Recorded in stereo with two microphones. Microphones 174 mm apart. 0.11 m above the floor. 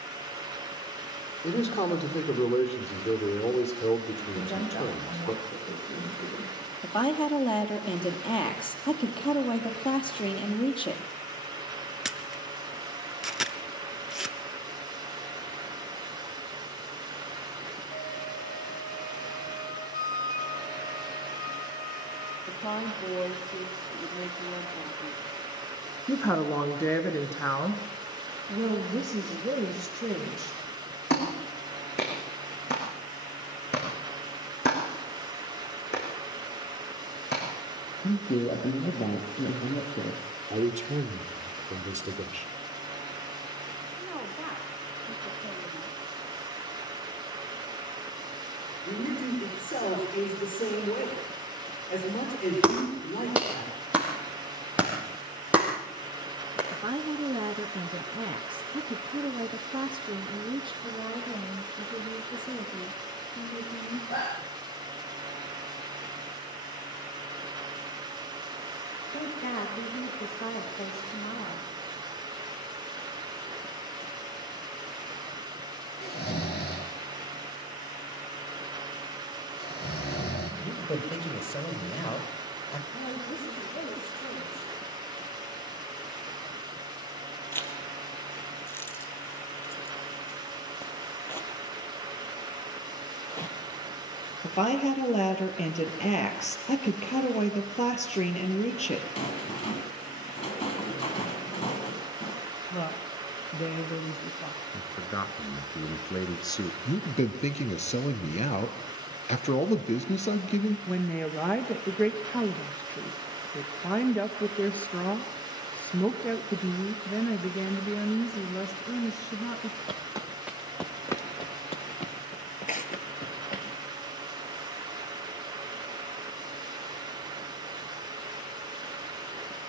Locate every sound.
1.4 s a man speaking: 40° left (ahead or behind), 3.5 m
4.3 s a woman speaking: 55° left (ahead or behind), 7.5 m
6.8 s a woman speaking: 30° left (ahead or behind), 2.5 m
12.1 s a camera shutter: 5° right (ahead or behind), 0.8 m
17.9 s a flute: 60° left (ahead or behind), 3 m
22.5 s a woman speaking: 25° left (ahead or behind), 2.5 m
26.1 s a woman speaking: 15° left (ahead or behind), 1.6 m
28.5 s a woman speaking: 25° right (ahead or behind), 4 m
31.1 s a clap: 80° left, 6 m
38.0 s a man speaking: 50° left (ahead or behind), 3 m
40.5 s a man speaking: 45° right (ahead or behind), 2 m
44.0 s a woman speaking: 5° right (ahead or behind), 4 m
48.9 s a man speaking: 55° left (ahead or behind), 7 m
52.6 s a clap: 10° right (ahead or behind), 4.5 m
56.7 s a woman speaking: 30° right (ahead or behind), 1.3 m
60.8 s a woman speaking: 10° left (ahead or behind), 3 m
64.1 s a shout: 65° left (ahead or behind), 8.5 m
69.1 s a woman speaking: 70° left (ahead or behind), 7 m
76.0 s snoring: 75° left (ahead or behind), 2.5 m
80.6 s a man speaking: 35° left (ahead or behind), 4 m
82.9 s a woman speaking: 60° left (ahead or behind), 7.5 m
87.5 s a zipper: 15° left (ahead or behind), 1.8 m
94.4 s a woman speaking: 45° left (ahead or behind), 3 m
99.2 s a rattle: 40° left (ahead or behind), 4.5 m
102.7 s a woman speaking: 45° left (ahead or behind), 2.0 m
104.7 s a man speaking: 25° left (ahead or behind), 1.1 m
106.8 s a man speaking: 45° left (ahead or behind), 1.4 m
110.9 s a woman speaking: 10° left (ahead or behind), 1.6 m
117.0 s a woman speaking: 20° left (ahead or behind), 2 m
119.9 s footsteps: 30° right (ahead or behind), 1.5 m; by 123.6 s 60° left (ahead or behind), 3.5 m
122.7 s tearing paper: 50° left (ahead or behind), 0.9 m